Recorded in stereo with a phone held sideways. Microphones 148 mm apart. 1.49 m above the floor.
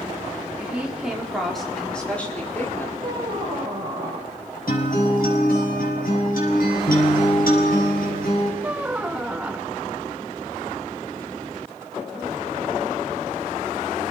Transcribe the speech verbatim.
he came across in specialty pickup.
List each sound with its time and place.
0.6 s a woman speaking: 10° right (ahead or behind), 4 m; by 2.9 s 15° left (ahead or behind), 5 m
3.0 s a squeak: 25° right (ahead or behind), 6 m
4.7 s a guitar: 70° left (ahead or behind), 7 m
8.6 s a squeak: 10° right (ahead or behind), 0.8 m